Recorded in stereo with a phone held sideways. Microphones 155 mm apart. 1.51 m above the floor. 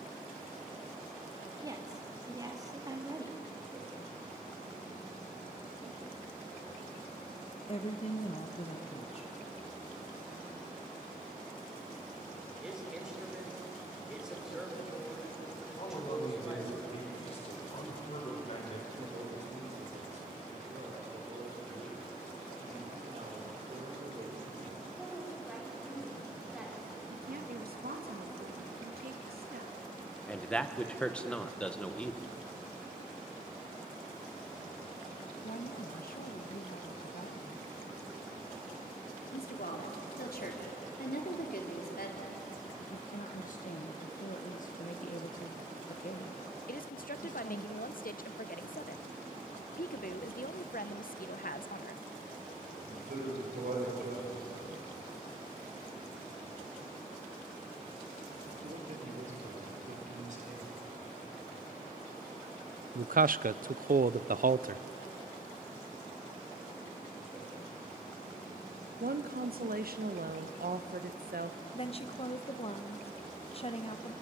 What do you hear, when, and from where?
1.6 s a woman speaking: 25° right (ahead or behind), 3 m
7.7 s a woman speaking: 45° left (ahead or behind), 1.3 m
12.6 s a man speaking: 5° right (ahead or behind), 4.5 m
15.8 s a man speaking: 40° left (ahead or behind), 6 m
19.0 s a man speaking: 50° right (ahead or behind), 4.5 m
25.0 s a woman speaking: 5° right (ahead or behind), 5.5 m
27.1 s a woman speaking: 85° right, 3 m
30.3 s a man speaking: 5° left (ahead or behind), 1.3 m
35.4 s a woman speaking: 75° left (ahead or behind), 1.6 m
39.3 s a woman speaking: 80° left, 3.5 m
42.8 s a woman speaking: 60° left (ahead or behind), 1.2 m
46.7 s a woman speaking: 70° left (ahead or behind), 0.8 m
52.7 s a man speaking: 90° right, 7 m
58.6 s a man speaking: 55° right (ahead or behind), 4 m
63.0 s a man speaking: 65° right (ahead or behind), 0.6 m
69.0 s a woman speaking: 80° right, 1.2 m
71.7 s a woman speaking: 40° left (ahead or behind), 1.1 m